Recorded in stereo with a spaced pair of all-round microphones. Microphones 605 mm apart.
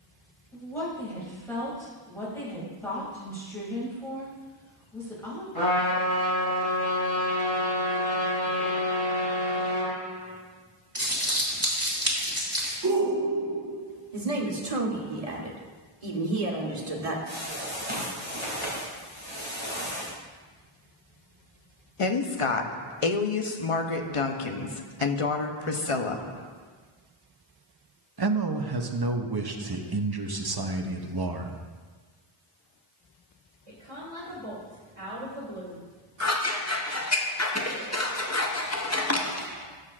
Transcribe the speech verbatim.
What they had felt, what they had thought and striven for, was it all His name is Tony, he added. Even he had understood that. Hetty Scott, alias Margaret Duncans, and daughter Priscilla. Emma has no wish to injure society at large. It come like a bolt out of the blue.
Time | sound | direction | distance
0.5 | a woman speaking | 5° left (ahead or behind) | 2.5 m
5.5 | a trumpet | 55° left (ahead or behind) | 3 m
10.9 | crumpling | 25° right (ahead or behind) | 2 m
12.8 | a shout | 40° right (ahead or behind) | 2 m
14.1 | a woman speaking | 75° right (ahead or behind) | 1.4 m
17.3 | a whoosh | 50° left (ahead or behind) | 2 m
22.0 | a woman speaking | 60° left (ahead or behind) | 0.8 m
28.2 | a man speaking | 40° right (ahead or behind) | 0.7 m
33.7 | a woman speaking | 60° right (ahead or behind) | 1.9 m
36.2 | scissors | 25° left (ahead or behind) | 0.7 m